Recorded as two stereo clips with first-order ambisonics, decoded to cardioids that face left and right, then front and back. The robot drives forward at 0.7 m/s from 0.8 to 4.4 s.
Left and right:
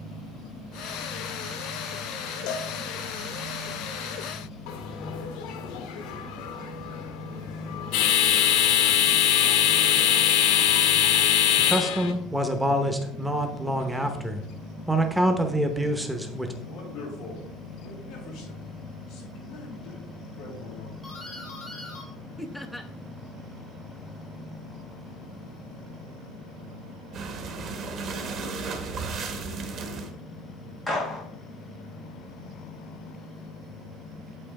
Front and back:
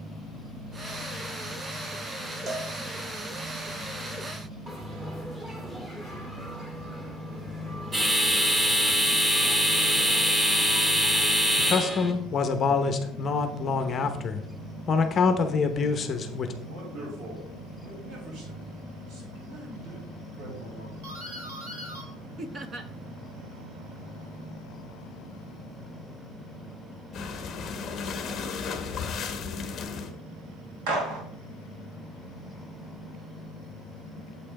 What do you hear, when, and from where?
2.5 s a cowbell: 115° left, 1.6 m; by 2.7 s 120° left, 1.7 m
4.7 s a bell: 110° left, 1.5 m
11.6 s a man speaking: 15° right, 0.8 m
16.6 s a man speaking: 145° left, 6 m
21.0 s a doorbell: 175° left, 2.5 m
22.4 s laughter: 175° right, 0.6 m
27.1 s breathing: 55° right, 1.2 m
30.9 s a gunshot: straight behind, 4 m